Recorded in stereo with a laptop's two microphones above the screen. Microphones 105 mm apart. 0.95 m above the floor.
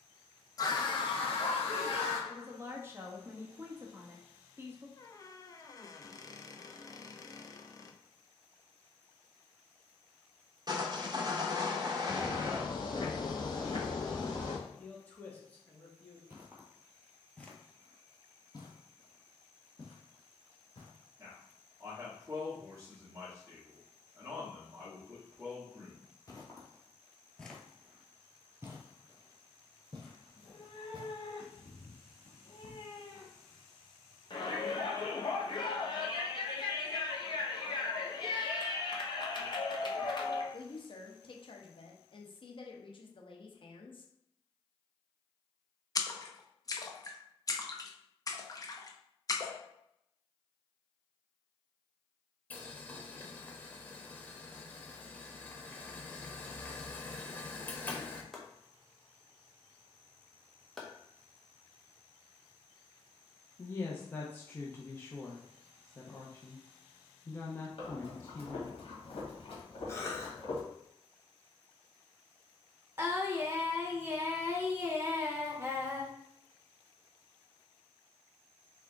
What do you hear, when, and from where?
0.6 s a scream: 35° left (ahead or behind), 0.9 m; by 2.2 s 75° left (ahead or behind), 1.6 m
2.3 s a woman speaking: 25° right (ahead or behind), 1.0 m
5.0 s a squeak: 30° left (ahead or behind), 0.5 m
10.7 s sawing: 40° right (ahead or behind), 1.5 m
12.1 s footsteps: 40° left (ahead or behind), 1.1 m; by 14.6 s 35° left (ahead or behind), 2 m
14.7 s a man speaking: 15° left (ahead or behind), 1.8 m
16.3 s footsteps: 20° right (ahead or behind), 1.0 m; by 20.9 s 50° left (ahead or behind), 2.5 m
21.2 s a man speaking: 20° right (ahead or behind), 1.8 m
26.3 s footsteps: 35° left (ahead or behind), 1.1 m; by 31.1 s 45° right (ahead or behind), 2 m
30.3 s a cat meowing: 55° left (ahead or behind), 1.3 m
34.3 s a shout: 45° left (ahead or behind), 1.2 m
40.5 s a woman speaking: 50° left (ahead or behind), 0.7 m
46.0 s a splash: 35° left (ahead or behind), 0.6 m
52.5 s boiling: 15° left (ahead or behind), 0.8 m
58.3 s chopping: 5° left (ahead or behind), 1.1 m
63.6 s a woman speaking: 20° left (ahead or behind), 0.7 m
67.8 s breathing: 55° left (ahead or behind), 1.5 m
69.9 s a cough: 25° left (ahead or behind), 1.2 m
73.0 s singing: 20° right (ahead or behind), 0.7 m